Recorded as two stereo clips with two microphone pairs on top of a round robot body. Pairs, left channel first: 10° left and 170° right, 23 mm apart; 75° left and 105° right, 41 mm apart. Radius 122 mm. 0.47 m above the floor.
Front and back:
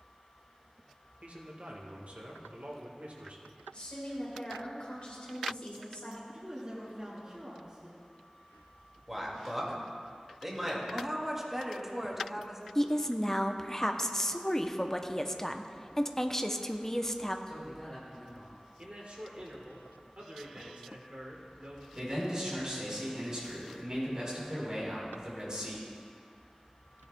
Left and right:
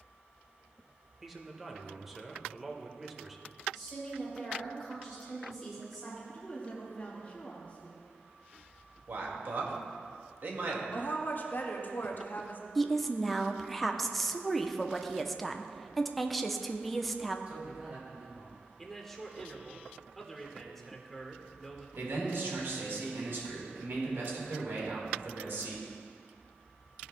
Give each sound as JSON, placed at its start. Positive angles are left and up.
{"t": 1.2, "sound": "a man speaking", "azimuth_deg": 175, "distance_m": 1.7}
{"t": 3.7, "sound": "a woman speaking", "azimuth_deg": -30, "distance_m": 4.0}
{"t": 6.3, "sound": "a woman speaking", "azimuth_deg": 140, "distance_m": 1.9}
{"t": 9.1, "sound": "a man speaking", "azimuth_deg": -90, "distance_m": 2.5}
{"t": 10.9, "sound": "a woman speaking", "azimuth_deg": 115, "distance_m": 1.7}
{"t": 12.8, "sound": "a woman speaking", "azimuth_deg": -35, "distance_m": 0.9}
{"t": 17.5, "sound": "a man speaking", "azimuth_deg": -55, "distance_m": 3.5}
{"t": 18.8, "sound": "a man speaking", "azimuth_deg": 165, "distance_m": 2.5}
{"t": 21.9, "sound": "a man speaking", "azimuth_deg": -110, "distance_m": 4.0}